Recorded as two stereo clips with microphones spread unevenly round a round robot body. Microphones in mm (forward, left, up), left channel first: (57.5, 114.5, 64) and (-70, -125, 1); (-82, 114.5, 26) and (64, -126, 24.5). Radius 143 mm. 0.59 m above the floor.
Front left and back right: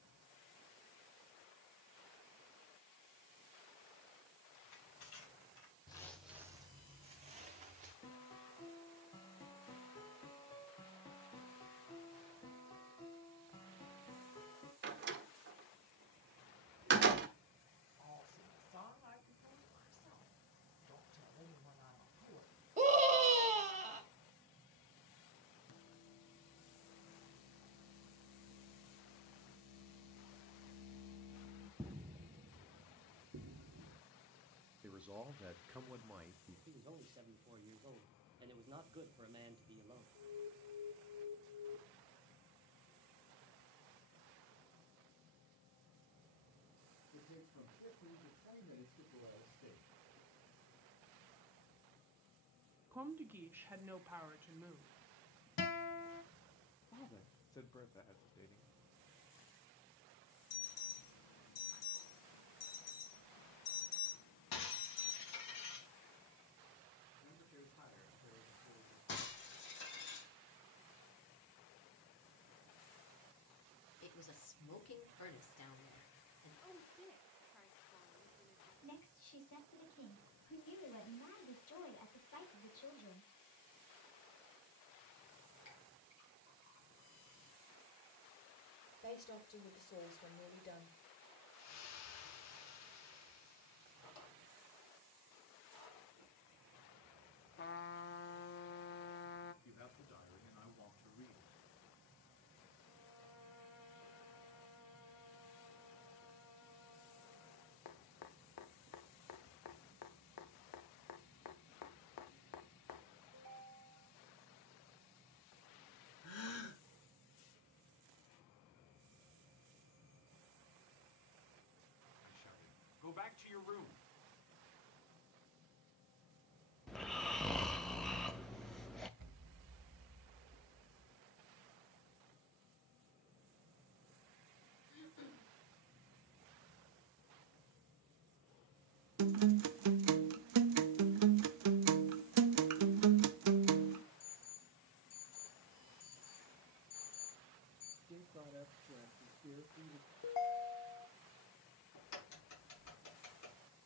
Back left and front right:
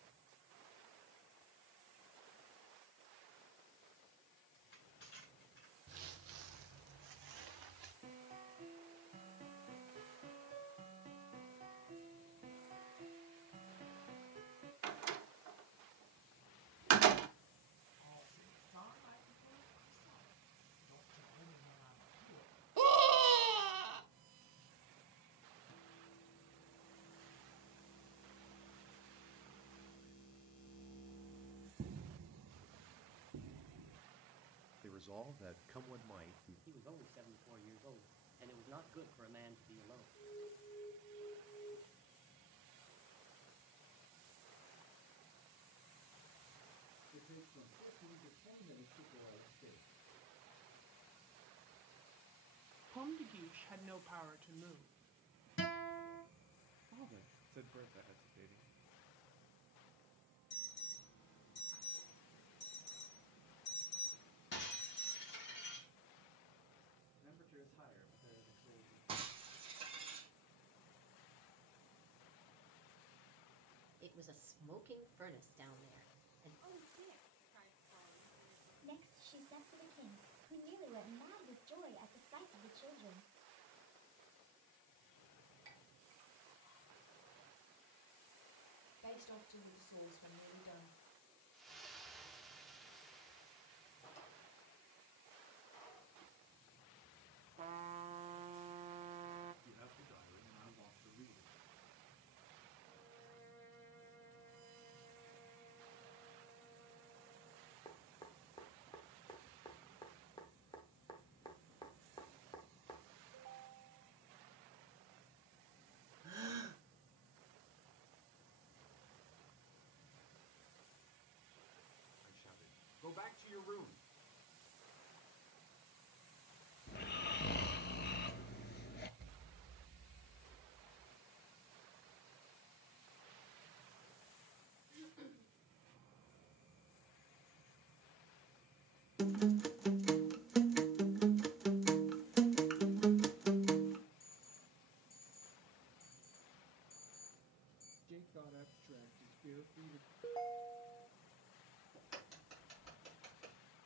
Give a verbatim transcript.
They resolved that, come what might, he... he was only seventy-four years old, and it was not good for a man to be alone. It takes from fifteen to twenty minutes to boil a steak. Comte de Guiche had no power to move. Father, said Bertha, hesitating. Temperature is higher. There is a full It was a smoking furnace down there. And oh, dear, cried Florence. Next she sent for the king, who nearly went mad with joy at the sight of the children. Baste often with the sauce when nearly done. You have the diary, and I want to read it. I shouted, "Go back to your room." Jake got up, dressed, and spiritually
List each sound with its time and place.
4.5 s crushing: 65° left, 4.5 m
5.9 s footsteps: 5° left, 0.8 m; by 7.9 s 50° right, 2.5 m
8.0 s a piano: straight ahead, 0.6 m
14.8 s a door slam: 80° right, 1.3 m
18.0 s a woman speaking: 75° left, 3.5 m
22.8 s a scream: 60° right, 2 m
25.7 s a microwave: 80° left, 1.4 m
31.8 s footsteps: 20° right, 0.7 m; by 34.0 s 75° right, 1.6 m
34.8 s a man speaking: 140° right, 0.6 m
36.7 s a man speaking: 135° right, 1.1 m
40.1 s an alarm: 110° left, 1.8 m
47.1 s a man speaking: 45° left, 5.5 m
52.9 s a woman speaking: 135° right, 0.8 m
55.6 s a guitar: 70° left, 1.8 m
56.9 s a woman speaking: 25° right, 0.7 m
60.5 s an alarm: 70° left, 2.5 m
64.5 s breaking glass: 70° left, 2.5 m
67.1 s a man speaking: 45° left, 5 m
69.1 s breaking glass: 15° left, 2.5 m
74.0 s a woman speaking: 25° left, 2 m
76.6 s a woman speaking: 35° right, 2.5 m
78.8 s a woman speaking: 15° left, 3 m
85.7 s a clink: 20° left, 5.5 m
89.0 s a woman speaking: 120° left, 2.5 m
91.5 s a splash: 30° left, 1.0 m
94.0 s a drawer: 55° left, 6 m
97.6 s a trumpet: 5° left, 0.6 m
99.6 s a man speaking: 25° left, 4.5 m
102.8 s a violin: 35° left, 5.5 m
107.8 s dripping: 45° left, 1.0 m
113.3 s a ringtone: 70° right, 1.9 m
116.2 s a gasp: 20° left, 1.5 m
122.2 s a man speaking: 45° left, 1.8 m
126.9 s snoring: 165° left, 0.7 m
129.2 s an explosion: 115° right, 1.1 m
134.9 s throat clearing: 25° left, 5.5 m
139.2 s a guitar: 150° right, 0.5 m
144.2 s an alarm: 65° left, 4 m
148.1 s a woman speaking: 65° right, 1.0 m
150.2 s a ringtone: 45° left, 0.7 m
151.9 s a crack: 30° left, 6.5 m